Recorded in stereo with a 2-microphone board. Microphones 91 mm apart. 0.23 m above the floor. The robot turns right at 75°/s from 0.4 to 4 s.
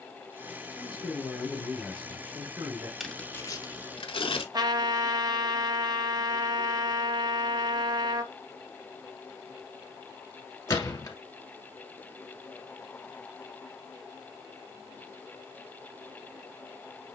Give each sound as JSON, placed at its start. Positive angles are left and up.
{"t": 0.7, "sound": "a man speaking", "azimuth_deg": 60, "distance_m": 1.2}
{"t": 3.0, "sound": "tearing paper", "side_deg": 0, "distance_m": 0.7}
{"t": 4.5, "sound": "a trumpet", "side_deg": -45, "distance_m": 0.5}
{"t": 10.7, "sound": "a gunshot", "side_deg": 35, "distance_m": 1.4}